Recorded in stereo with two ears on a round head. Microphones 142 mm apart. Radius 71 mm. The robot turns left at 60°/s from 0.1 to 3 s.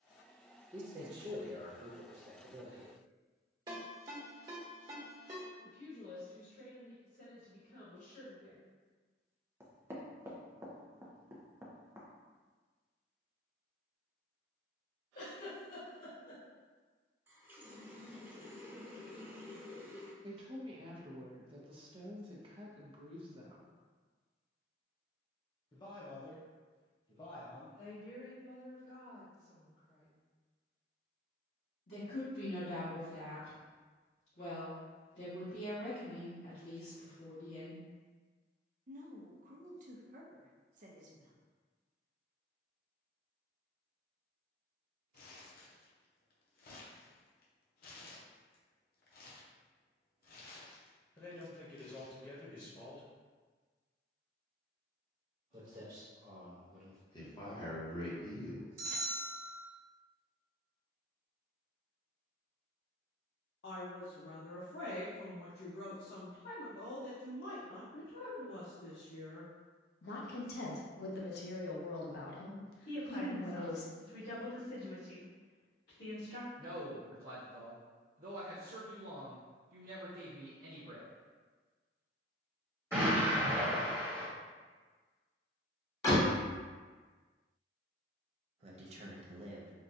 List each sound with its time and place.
0.7 s a man speaking: 10° right, 0.6 m; by 2.9 s 140° right, 0.6 m
3.7 s a ringtone: 25° right (ahead or behind), 1.3 m
5.6 s a woman speaking: 50° left (ahead or behind), 1.4 m
9.6 s knocking: 15° right (ahead or behind), 0.5 m
15.2 s a giggle: 55° left (ahead or behind), 1.7 m
17.3 s a running tap: 10° right (ahead or behind), 0.5 m
20.2 s a woman speaking: 30° right (ahead or behind), 0.6 m
25.7 s a man speaking: 25° left (ahead or behind), 0.7 m
27.8 s a woman speaking: 70° left (ahead or behind), 1.7 m
31.9 s a woman speaking: 75° left (ahead or behind), 1.8 m
38.9 s a woman speaking: 45° right (ahead or behind), 0.6 m
45.1 s crumpling: 60° left (ahead or behind), 0.7 m
51.2 s a man speaking: 25° left (ahead or behind), 0.7 m
55.5 s footsteps: 30° right (ahead or behind), 1.6 m; by 57.0 s 5° left (ahead or behind), 1.5 m
57.1 s a man speaking: 25° left (ahead or behind), 0.9 m
58.8 s a bell: 45° right (ahead or behind), 0.6 m
63.6 s a woman speaking: 80° left, 0.7 m
70.0 s a woman speaking: 60° left (ahead or behind), 0.7 m
72.9 s a woman speaking: 65° left (ahead or behind), 1.6 m
76.6 s a man speaking: 50° right (ahead or behind), 0.6 m
82.9 s an explosion: 10° right (ahead or behind), 1.1 m
86.0 s a door slam: 20° left (ahead or behind), 1.0 m
88.6 s a man speaking: 40° right (ahead or behind), 0.7 m